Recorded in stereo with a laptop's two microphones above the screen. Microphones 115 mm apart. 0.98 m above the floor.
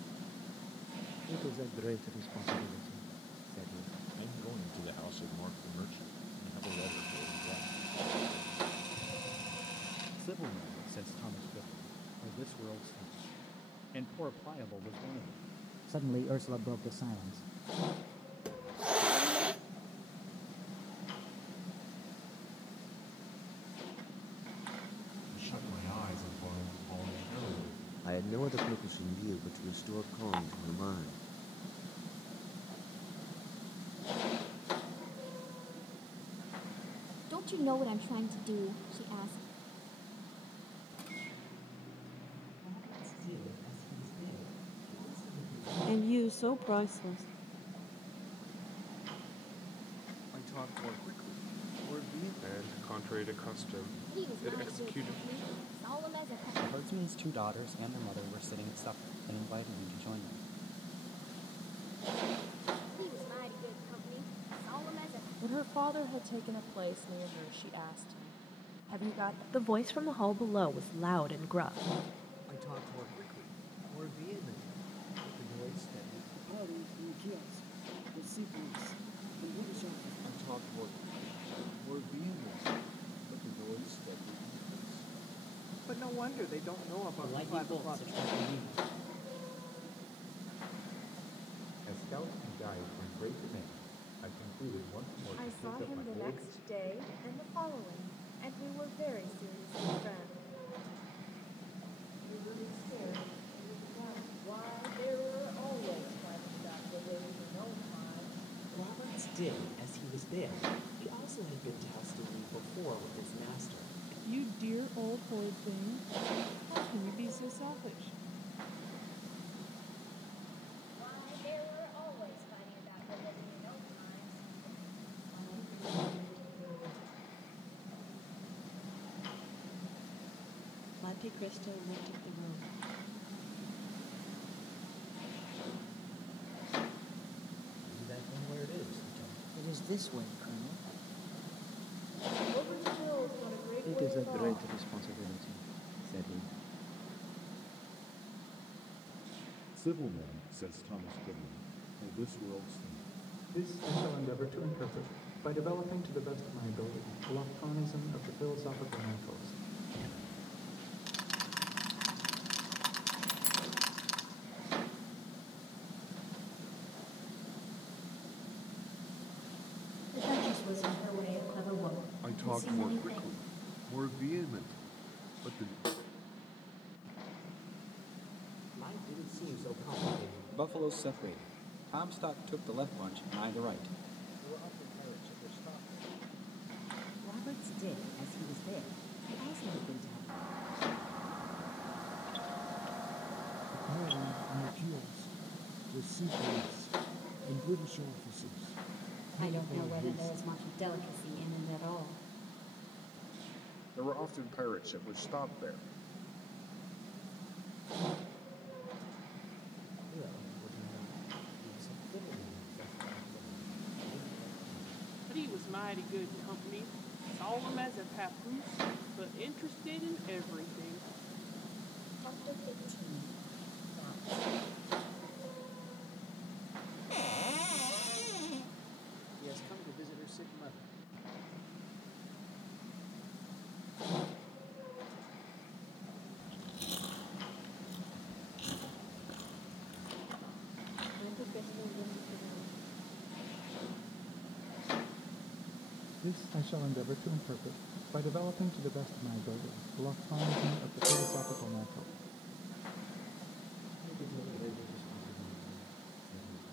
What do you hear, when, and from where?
1.3 s a man speaking: 10° right (ahead or behind), 1.2 m
4.2 s a man speaking: 50° left (ahead or behind), 0.9 m
6.6 s a camera shutter: 35° left (ahead or behind), 9.5 m
10.2 s a man speaking: 10° left (ahead or behind), 1.4 m
15.9 s a man speaking: 30° right (ahead or behind), 0.7 m
18.4 s a hiss: 10° right (ahead or behind), 0.9 m
25.3 s a man speaking: 80° left, 6.5 m
28.0 s a man speaking: 30° left (ahead or behind), 0.6 m
30.3 s dishes clattering: 10° right (ahead or behind), 0.7 m
37.3 s a woman speaking: 45° right (ahead or behind), 1.7 m
40.9 s a microwave: 15° left (ahead or behind), 8 m
42.6 s a woman speaking: 55° left (ahead or behind), 6.5 m
45.9 s a woman speaking: 65° left (ahead or behind), 0.6 m
50.3 s a man speaking: 30° left (ahead or behind), 1.4 m
52.4 s a man speaking: 5° right (ahead or behind), 2 m
54.1 s a woman speaking: 45° right (ahead or behind), 0.8 m
56.6 s a man speaking: 55° right (ahead or behind), 0.9 m
62.9 s a woman speaking: 25° right (ahead or behind), 3 m
65.4 s a woman speaking: 40° right (ahead or behind), 1.3 m
69.5 s a woman speaking: 10° left (ahead or behind), 0.5 m
72.5 s a man speaking: centre (ahead or behind), 4 m
76.3 s a man speaking: 70° right (ahead or behind), 1.5 m
80.2 s a man speaking: 60° right (ahead or behind), 1.3 m
85.9 s a woman speaking: 20° left (ahead or behind), 2 m
87.2 s a man speaking: 75° left (ahead or behind), 3 m
91.9 s a man speaking: 45° left (ahead or behind), 2.5 m
95.4 s a woman speaking: 25° left (ahead or behind), 1.6 m
102.2 s a woman speaking: 50° left (ahead or behind), 4.5 m
104.4 s a woman speaking: 40° left (ahead or behind), 4 m
108.8 s a woman speaking: 80° left, 3.5 m
114.2 s a woman speaking: 75° right (ahead or behind), 0.8 m
121.0 s a woman speaking: 70° left (ahead or behind), 5.5 m
125.3 s a woman speaking: 60° left (ahead or behind), 9 m
131.0 s a woman speaking: 65° left (ahead or behind), 1.8 m
137.8 s a man speaking: 5° left (ahead or behind), 4.5 m
139.6 s a man speaking: 35° right (ahead or behind), 1.6 m
142.5 s a woman speaking: 70° left (ahead or behind), 4 m
143.8 s a man speaking: 5° right (ahead or behind), 0.7 m
149.8 s a man speaking: 20° right (ahead or behind), 2.0 m
153.5 s a man speaking: 40° left (ahead or behind), 2 m
159.9 s ticking: 5° left (ahead or behind), 4.5 m
163.3 s a bicycle bell: 55° left (ahead or behind), 2.5 m
170.1 s a woman speaking: 75° left (ahead or behind), 9 m
172.2 s a man speaking: 15° right (ahead or behind), 1.6 m
175.8 s a snare drum: 40° left (ahead or behind), 2.5 m
178.8 s a man speaking: 55° left (ahead or behind), 3.5 m
180.5 s a man speaking: 50° right (ahead or behind), 1.6 m
184.4 s a man speaking: 65° left (ahead or behind), 1.3 m
187.2 s a woman speaking: 25° left (ahead or behind), 1.2 m
190.3 s a doorbell: 15° right (ahead or behind), 2.5 m
193.7 s a man speaking: 75° right (ahead or behind), 0.7 m
199.4 s a woman speaking: 70° left (ahead or behind), 4 m
204.0 s a man speaking: 35° left (ahead or behind), 1.0 m
210.1 s a man speaking: 35° right (ahead or behind), 3 m
212.1 s a man speaking: 70° left (ahead or behind), 4 m
215.3 s a woman speaking: 10° right (ahead or behind), 2.5 m
222.2 s a woman speaking: 50° left (ahead or behind), 4 m
227.1 s a cupboard door: 75° left (ahead or behind), 0.6 m
229.4 s a man speaking: 35° left (ahead or behind), 2.5 m
236.4 s chewing: 75° left (ahead or behind), 6 m
241.2 s a woman speaking: 70° left (ahead or behind), 4.5 m
246.2 s a man speaking: 45° right (ahead or behind), 0.8 m
251.0 s a chime: 5° left (ahead or behind), 1.1 m
254.0 s a man speaking: 85° left, 8 m